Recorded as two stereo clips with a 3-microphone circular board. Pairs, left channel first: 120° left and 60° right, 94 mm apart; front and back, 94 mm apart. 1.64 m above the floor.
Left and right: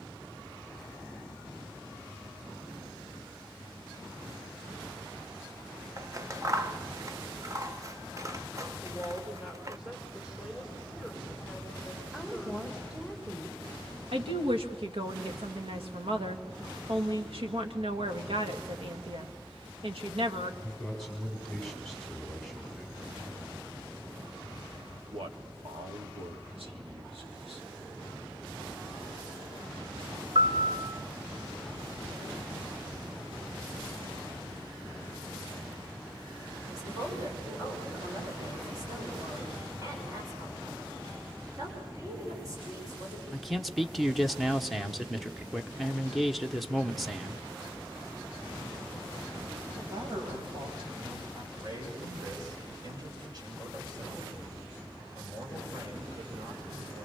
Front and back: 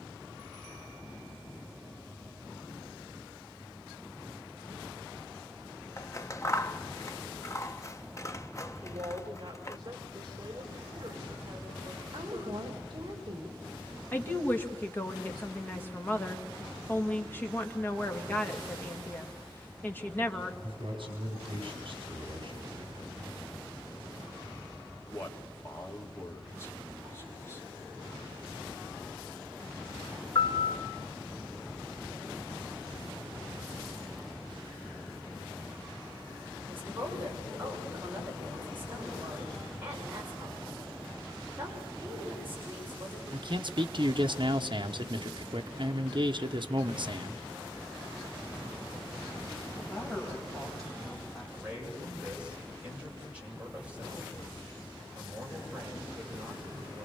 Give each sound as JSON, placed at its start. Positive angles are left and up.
{"t": 6.0, "sound": "scissors", "azimuth_deg": -35, "distance_m": 0.8}
{"t": 8.8, "sound": "a woman speaking", "azimuth_deg": -140, "distance_m": 2.5}
{"t": 12.1, "sound": "a woman speaking", "azimuth_deg": -145, "distance_m": 3.0}
{"t": 14.1, "sound": "a woman speaking", "azimuth_deg": -70, "distance_m": 2.0}
{"t": 20.6, "sound": "a man speaking", "azimuth_deg": -150, "distance_m": 5.0}
{"t": 25.1, "sound": "a man speaking", "azimuth_deg": -65, "distance_m": 3.0}
{"t": 30.4, "sound": "a piano", "azimuth_deg": -45, "distance_m": 5.5}
{"t": 36.7, "sound": "a woman speaking", "azimuth_deg": -110, "distance_m": 7.0}
{"t": 43.3, "sound": "a man speaking", "azimuth_deg": -150, "distance_m": 1.1}
{"t": 49.7, "sound": "a man speaking", "azimuth_deg": -85, "distance_m": 7.5}
{"t": 51.5, "sound": "a man speaking", "azimuth_deg": -105, "distance_m": 7.0}